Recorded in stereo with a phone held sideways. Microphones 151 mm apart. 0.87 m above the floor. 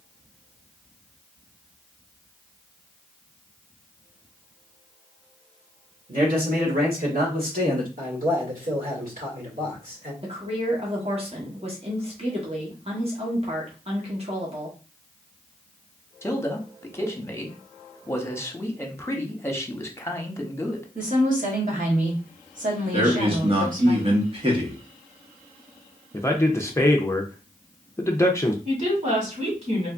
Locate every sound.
6.1 s a man speaking: 75° right (ahead or behind), 2.5 m; by 7.9 s 70° right (ahead or behind), 1.5 m
8.0 s a man speaking: 75° right (ahead or behind), 2 m
10.2 s a woman speaking: 40° right (ahead or behind), 1.1 m
16.2 s a man speaking: 15° left (ahead or behind), 0.9 m
20.9 s a woman speaking: 60° right (ahead or behind), 1.6 m
22.9 s a man speaking: 35° right (ahead or behind), 1.1 m
26.1 s a man speaking: 20° left (ahead or behind), 0.5 m
28.6 s a woman speaking: 50° right (ahead or behind), 2 m